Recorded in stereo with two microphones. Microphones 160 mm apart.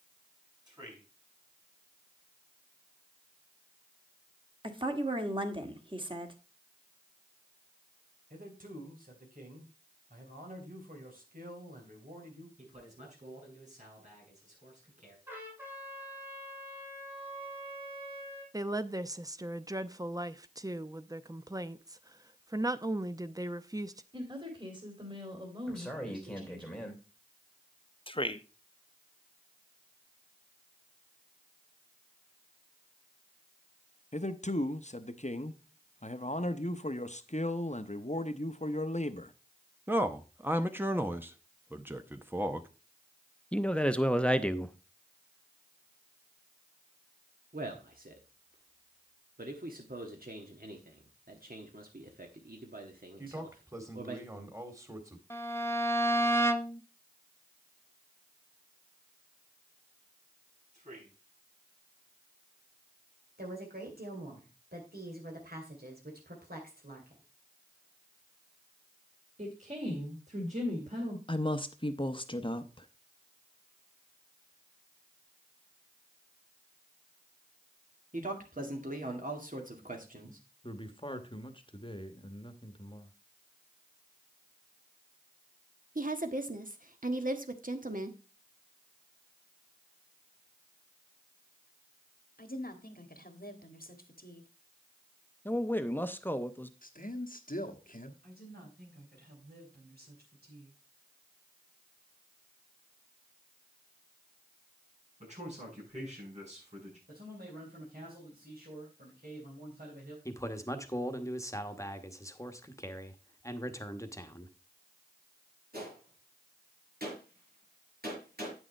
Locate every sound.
0.7 s a man speaking: 25° right (ahead or behind), 4.5 m
4.6 s a woman speaking: 30° right (ahead or behind), 1.5 m
8.3 s a man speaking: 60° right (ahead or behind), 3 m
12.6 s a man speaking: 50° right (ahead or behind), 7 m
15.3 s a trumpet: 15° right (ahead or behind), 5 m
18.5 s a woman speaking: 25° right (ahead or behind), 0.5 m
24.1 s a woman speaking: 30° right (ahead or behind), 2.5 m
25.7 s a man speaking: 5° left (ahead or behind), 2.5 m
28.1 s a man speaking: 35° left (ahead or behind), 0.6 m
34.1 s a man speaking: 45° left (ahead or behind), 0.8 m
39.9 s a man speaking: 15° right (ahead or behind), 0.8 m
43.5 s a man speaking: 5° left (ahead or behind), 0.6 m
47.5 s a man speaking: 65° right (ahead or behind), 1.2 m
53.2 s a man speaking: 20° right (ahead or behind), 1.8 m
55.3 s a violin: 15° left (ahead or behind), 0.6 m
60.7 s a man speaking: 55° right (ahead or behind), 7.5 m
63.4 s a woman speaking: 80° right, 2.5 m
69.4 s a woman speaking: 50° right (ahead or behind), 2 m
71.3 s a woman speaking: 30° left (ahead or behind), 0.7 m
78.1 s a man speaking: 60° right (ahead or behind), 2 m
80.6 s a man speaking: 30° left (ahead or behind), 1.1 m
86.0 s a woman speaking: 60° right (ahead or behind), 1.2 m
92.4 s a woman speaking: 65° left (ahead or behind), 1.4 m
95.5 s a man speaking: 10° left (ahead or behind), 0.7 m
96.8 s a man speaking: 60° left (ahead or behind), 1.3 m
98.2 s a woman speaking: 80° right, 5 m
105.2 s a man speaking: 45° right (ahead or behind), 7 m
107.1 s a man speaking: 75° right (ahead or behind), 3.5 m
110.2 s a man speaking: 20° left (ahead or behind), 1.1 m
115.7 s a gunshot: 70° right (ahead or behind), 5.5 m